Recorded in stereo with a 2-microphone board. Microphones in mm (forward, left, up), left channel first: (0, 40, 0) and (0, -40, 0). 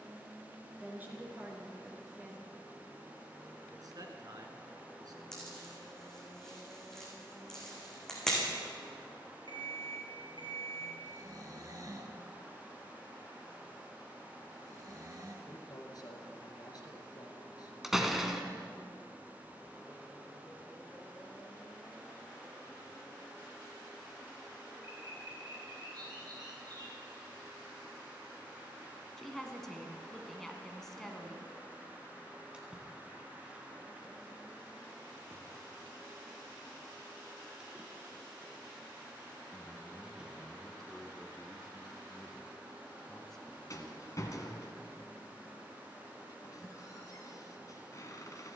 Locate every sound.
0.8 s a woman speaking: 20° right (ahead or behind), 3 m
3.7 s a man speaking: 55° right (ahead or behind), 2.5 m
5.3 s a pop: 5° left (ahead or behind), 5 m
9.5 s an alarm clock: 80° right, 2.5 m
11.0 s snoring: 45° right (ahead or behind), 1.9 m
15.4 s a man speaking: 55° left (ahead or behind), 2.5 m
17.8 s a door slam: 5° right (ahead or behind), 1.6 m
24.8 s a bird: 55° right (ahead or behind), 6.5 m
29.2 s a woman speaking: 5° left (ahead or behind), 1.8 m
32.5 s a splash: 15° right (ahead or behind), 2.5 m
39.5 s a man speaking: 5° left (ahead or behind), 1.6 m
43.7 s a rattle: 45° left (ahead or behind), 1.7 m